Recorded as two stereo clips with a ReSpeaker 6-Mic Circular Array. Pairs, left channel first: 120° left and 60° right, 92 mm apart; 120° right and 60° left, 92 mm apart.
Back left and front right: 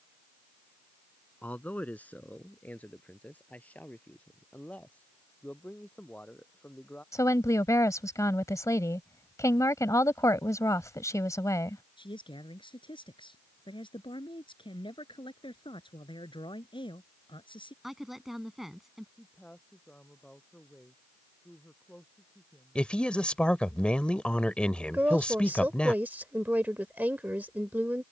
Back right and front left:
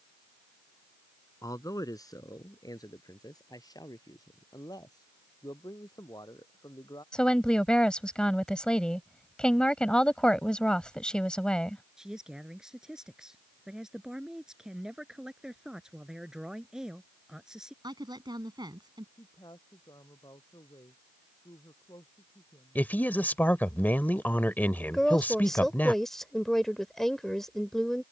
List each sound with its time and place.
1.4 s a man speaking: 165° right
7.1 s a woman speaking: 160° left
12.0 s a man speaking: 145° left
17.8 s a woman speaking: 30° left
19.2 s a woman speaking: 165° right
22.8 s a woman speaking: 170° right
24.9 s a woman speaking: 45° right